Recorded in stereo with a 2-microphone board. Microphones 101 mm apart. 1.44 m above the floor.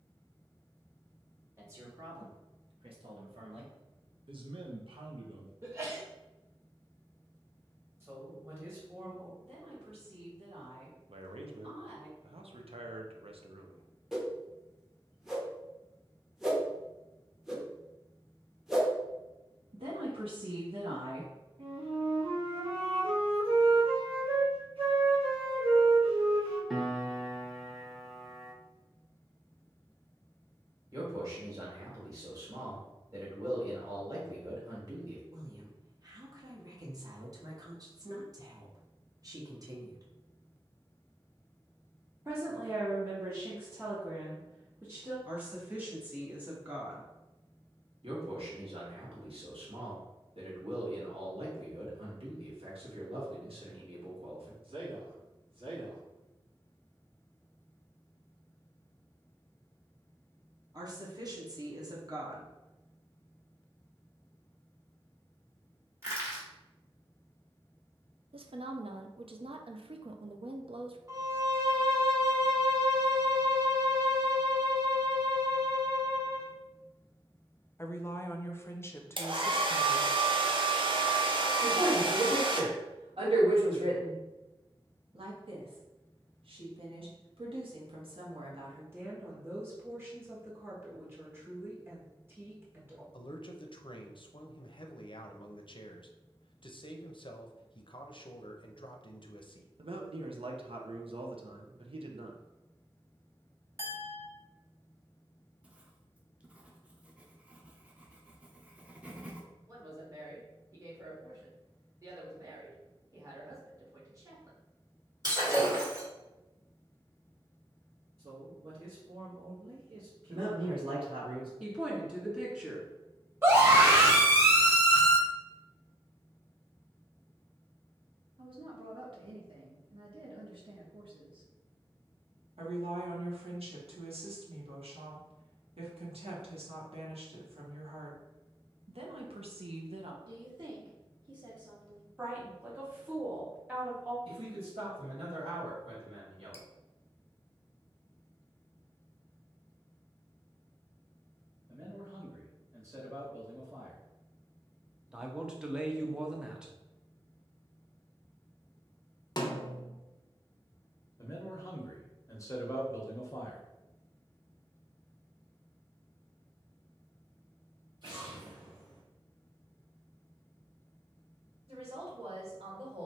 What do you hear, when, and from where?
1.6 s a man speaking: 25° right (ahead or behind), 1.6 m; by 3.7 s 70° right (ahead or behind), 1.5 m
4.3 s a man speaking: 60° right (ahead or behind), 0.8 m
5.6 s a sneeze: 30° right (ahead or behind), 1.3 m
8.0 s a man speaking: 25° right (ahead or behind), 1.7 m
9.4 s a woman speaking: 75° right (ahead or behind), 2.0 m
11.1 s a man speaking: 75° right (ahead or behind), 0.6 m
14.1 s a whoosh: 5° right (ahead or behind), 0.8 m
19.7 s a woman speaking: 70° right (ahead or behind), 1.0 m
21.6 s a flute: 60° right (ahead or behind), 1.4 m
26.7 s a piano: centre (ahead or behind), 0.6 m
30.9 s a man speaking: 35° right (ahead or behind), 1.7 m
35.3 s a woman speaking: 40° right (ahead or behind), 1.1 m
42.2 s a woman speaking: 25° right (ahead or behind), 0.9 m
45.2 s a woman speaking: 15° right (ahead or behind), 1.3 m
48.0 s a man speaking: 70° right (ahead or behind), 1.7 m
54.6 s a man speaking: 60° right (ahead or behind), 1.6 m
60.7 s a woman speaking: 40° right (ahead or behind), 1.1 m
66.0 s crushing: 25° right (ahead or behind), 1.5 m
68.3 s a woman speaking: 65° right (ahead or behind), 0.5 m
71.1 s a violin: 30° right (ahead or behind), 0.9 m
77.8 s a woman speaking: 25° left (ahead or behind), 0.5 m
79.2 s a hair dryer: 55° right (ahead or behind), 0.6 m
81.6 s a woman speaking: 70° right (ahead or behind), 1.9 m
85.1 s a woman speaking: 65° right (ahead or behind), 1.4 m
88.9 s a woman speaking: 25° right (ahead or behind), 1.1 m
93.1 s a man speaking: 55° left (ahead or behind), 0.5 m
99.8 s a man speaking: 65° right (ahead or behind), 0.7 m
103.8 s a clink: 25° right (ahead or behind), 1.7 m
105.6 s writing: 10° right (ahead or behind), 0.6 m
109.7 s a woman speaking: 35° right (ahead or behind), 1.4 m
115.2 s breaking glass: 40° right (ahead or behind), 1.9 m
118.2 s a man speaking: 60° right (ahead or behind), 1.4 m
120.3 s a man speaking: 65° right (ahead or behind), 1.3 m
121.6 s a woman speaking: 10° right (ahead or behind), 1.6 m
123.4 s a scream: 25° right (ahead or behind), 1.4 m
128.4 s a woman speaking: 55° right (ahead or behind), 1.4 m
132.6 s a woman speaking: 85° right, 1.2 m
138.9 s a woman speaking: 85° right, 0.8 m
140.2 s a woman speaking: 50° right (ahead or behind), 1.5 m
142.2 s a woman speaking: 15° right (ahead or behind), 1.5 m
144.2 s a man speaking: 80° right, 1.9 m
146.5 s dripping: 25° left (ahead or behind), 0.5 m
151.7 s a man speaking: 30° right (ahead or behind), 1.7 m
155.1 s a man speaking: 10° right (ahead or behind), 0.7 m
159.4 s a snare drum: 45° left (ahead or behind), 0.6 m
161.2 s a man speaking: 30° left (ahead or behind), 0.8 m
168.0 s an explosion: 50° right (ahead or behind), 1.2 m
171.7 s a woman speaking: 70° right (ahead or behind), 1.9 m